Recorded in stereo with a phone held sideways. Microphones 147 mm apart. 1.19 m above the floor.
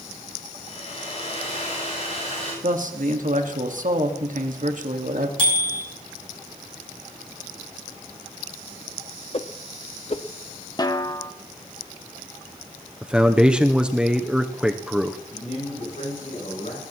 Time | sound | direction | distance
0.7 | a hair dryer | 50° left (ahead or behind) | 9 m
2.6 | a man speaking | 60° right (ahead or behind) | 1.6 m
5.4 | a bicycle bell | 35° left (ahead or behind) | 7 m
9.3 | a whoosh | 45° left (ahead or behind) | 0.6 m
10.8 | a snare drum | 30° left (ahead or behind) | 0.7 m
13.0 | a man speaking | 5° right (ahead or behind) | 0.7 m
15.3 | a man speaking | 55° left (ahead or behind) | 8.5 m